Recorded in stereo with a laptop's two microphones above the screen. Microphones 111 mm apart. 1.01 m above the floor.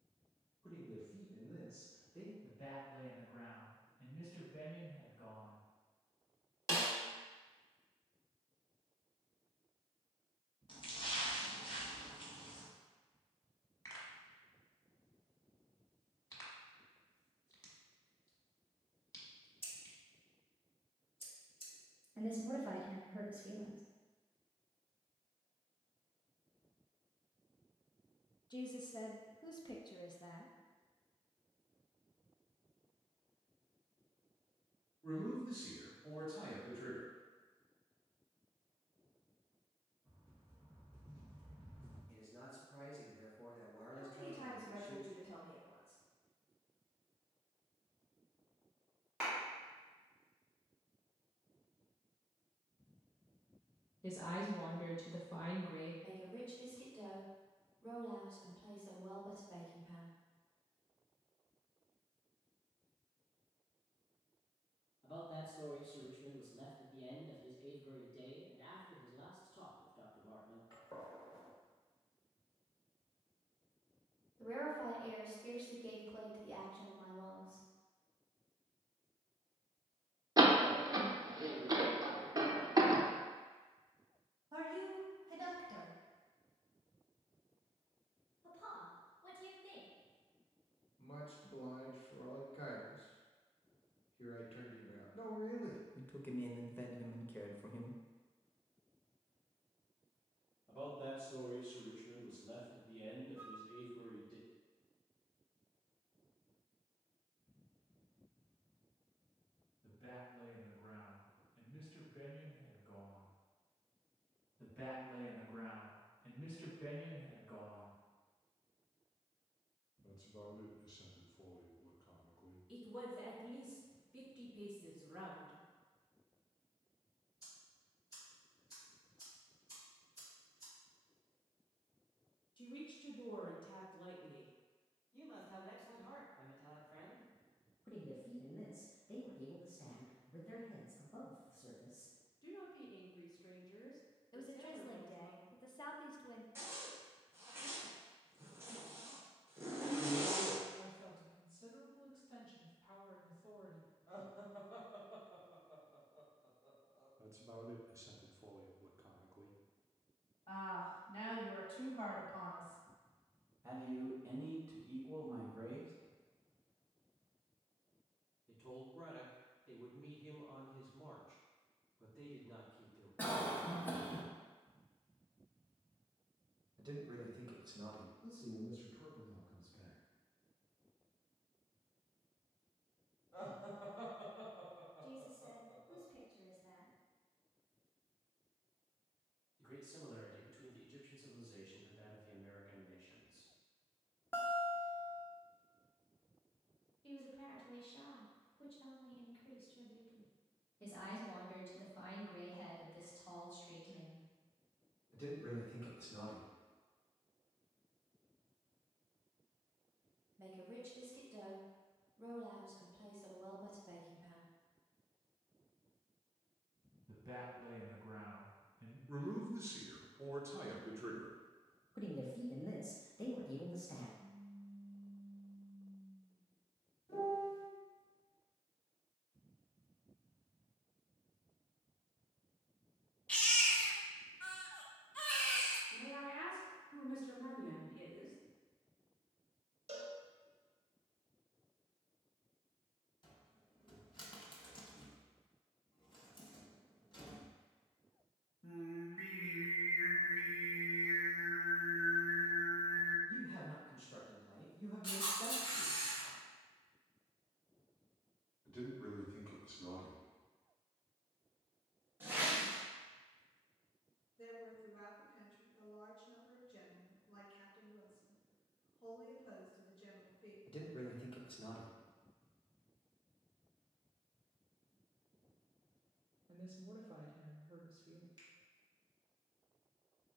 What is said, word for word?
Putting their feet in this, they, the bat lay on the ground, and Mister Benyon had gone. And this mortified him and hurt his feelings. Jesus said, "Whose picture is that?" Remove the cedar or tie up the trigger. It is not surprising, therefore, that wireless... How many times have I told you to tell me at once? His eyes wandered to the fine grey. Make a rich biscuit dough, roll out and place a well-buttered baking pan. About that story, Sir Richmond was left at the end of his eighth grade day and after his last talk with Doctor Martin. The rarefied air scarcely gave play to the action of my lungs. Are you the doctor? Papa, what do you think? Much obliged for all your kindness. Here I turned you around. No, really. We took him in and fed him and cared for him. About that story, Sir Richmond was left at the end of his eighth grade day. The bat lay on the ground, and Mister Benyon had gone. The bat lay on the ground, and Mister Benyon had gone. That's about it, assented Foley laconically. It was at least fifty paces round. She reached the door and tapped lightly. You must have an excellent heart, my metallic friend. Putting their feet in this, they were able to stand with their heads above the surface. Do not be angry, strangers. It was a drizzling day, with the southeast wind. I felt a considerable extension of power and authority. That's about it, assented Foley laconically. Ah, now you are too hard upon us. Have you any to equal my praise? They told Braddock they would meet him on his march, but they did not keep their word. I didn't really think it was naughty. Let's see when Mister Torpenhow comes back. Jesus said, "Whose picture is that?" The great similarity between the Egyptian civilization and that of the American nations. He was apparently shy, which only increased her beauty. His eyes wandered to the fine grey head of this tall, straight man. I didn't really think it was naughty. Make a rich biscuit dough, roll out and place a well-buttered baking pan. The bat lay on the ground, and remove the cedar or tie up the trigger. Putting their feet in this, they were able to stand. May I ask who Mister Benyon is? I didn't really think it was naughty. There were throughout the country a large number of gentlemen, like Captain Wilson, wholly opposed to the general fee. I didn't really think it was naughty. And this mortified him and hurt his feelings.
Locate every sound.
0.6 s a man speaking: 10° left (ahead or behind), 1.0 m
2.4 s a man speaking: 55° left (ahead or behind), 1.5 m
6.7 s a snare drum: 30° left (ahead or behind), 0.9 m
10.7 s a splash: 50° left (ahead or behind), 0.8 m
13.8 s a pop: 30° left (ahead or behind), 1.0 m
19.6 s scissors: 55° left (ahead or behind), 0.8 m
22.1 s a woman speaking: 15° right (ahead or behind), 0.9 m
28.5 s a woman speaking: 40° left (ahead or behind), 0.5 m
35.0 s a man speaking: 45° left (ahead or behind), 1.4 m
40.0 s a rattle: 15° left (ahead or behind), 1.6 m
42.1 s a man speaking: 5° left (ahead or behind), 1.3 m
44.0 s a woman speaking: 55° left (ahead or behind), 1.5 m
49.2 s a clap: 5° right (ahead or behind), 1.6 m
54.0 s a woman speaking: 25° left (ahead or behind), 0.7 m
56.0 s a woman speaking: 10° left (ahead or behind), 1.6 m
65.0 s a man speaking: 50° left (ahead or behind), 1.8 m
70.7 s a gunshot: 35° left (ahead or behind), 0.9 m
74.4 s a woman speaking: 10° left (ahead or behind), 1.3 m
80.4 s a door slam: 35° right (ahead or behind), 0.5 m
84.5 s a woman speaking: 35° right (ahead or behind), 0.8 m
88.4 s a woman speaking: 15° left (ahead or behind), 1.3 m
91.0 s a man speaking: 60° left (ahead or behind), 0.9 m
96.0 s a man speaking: 15° left (ahead or behind), 0.7 m
100.7 s a man speaking: 10° left (ahead or behind), 0.8 m
103.4 s a flute: 20° right (ahead or behind), 0.8 m
109.8 s a man speaking: 55° left (ahead or behind), 1.4 m
114.6 s a man speaking: 10° left (ahead or behind), 1.5 m
120.0 s a man speaking: 40° left (ahead or behind), 0.6 m
122.7 s a woman speaking: 5° right (ahead or behind), 1.1 m
127.4 s ticking: 35° left (ahead or behind), 2.0 m
132.6 s a woman speaking: 45° left (ahead or behind), 0.8 m
135.1 s a man speaking: 10° left (ahead or behind), 1.8 m
137.8 s a man speaking: 20° left (ahead or behind), 0.6 m
142.4 s a woman speaking: 35° left (ahead or behind), 0.8 m
144.3 s a woman speaking: 40° left (ahead or behind), 0.6 m
146.6 s a zipper: 20° right (ahead or behind), 0.6 m
150.7 s a woman speaking: 40° left (ahead or behind), 2.0 m
154.1 s laughter: 20° left (ahead or behind), 1.1 m
157.2 s a man speaking: 25° right (ahead or behind), 0.6 m
160.5 s a woman speaking: 55° left (ahead or behind), 1.2 m
163.6 s a man speaking: 25° right (ahead or behind), 0.8 m
168.5 s a man speaking: 5° left (ahead or behind), 1.4 m
173.2 s a cough: 15° left (ahead or behind), 0.5 m
176.8 s a man speaking: 40° right (ahead or behind), 0.6 m
178.2 s a man speaking: 20° left (ahead or behind), 1.6 m
183.3 s laughter: 20° left (ahead or behind), 1.5 m
185.0 s a woman speaking: 5° right (ahead or behind), 1.6 m
189.6 s a man speaking: 30° left (ahead or behind), 1.7 m
194.3 s a guitar: 20° left (ahead or behind), 0.6 m
197.0 s a woman speaking: 55° left (ahead or behind), 1.3 m
200.8 s a woman speaking: 20° left (ahead or behind), 1.1 m
205.1 s a man speaking: 20° left (ahead or behind), 1.5 m
210.4 s a woman speaking: 20° right (ahead or behind), 0.9 m
217.1 s a man speaking: 35° right (ahead or behind), 1.1 m
219.1 s a man speaking: 25° right (ahead or behind), 0.5 m
221.9 s a man speaking: 35° left (ahead or behind), 0.7 m
224.2 s a pop: 15° right (ahead or behind), 1.2 m
227.1 s a piano: 80° left, 1.2 m
233.3 s a baby crying: 10° left (ahead or behind), 0.6 m
235.9 s a woman speaking: 40° left (ahead or behind), 1.4 m
239.9 s a cowbell: 75° right (ahead or behind), 0.6 m
243.2 s a cupboard door: 45° left (ahead or behind), 0.7 m
248.6 s singing: 70° left (ahead or behind), 0.6 m
253.3 s a man speaking: 60° left (ahead or behind), 1.1 m
255.0 s a camera shutter: 45° left (ahead or behind), 1.1 m
258.6 s a man speaking: 10° left (ahead or behind), 1.4 m
262.2 s a whoosh: 15° right (ahead or behind), 0.7 m
264.4 s a woman speaking: 50° left (ahead or behind), 1.4 m
270.7 s a man speaking: 55° left (ahead or behind), 0.8 m
276.5 s a woman speaking: 50° right (ahead or behind), 0.7 m
278.4 s a finger snap: 40° right (ahead or behind), 0.8 m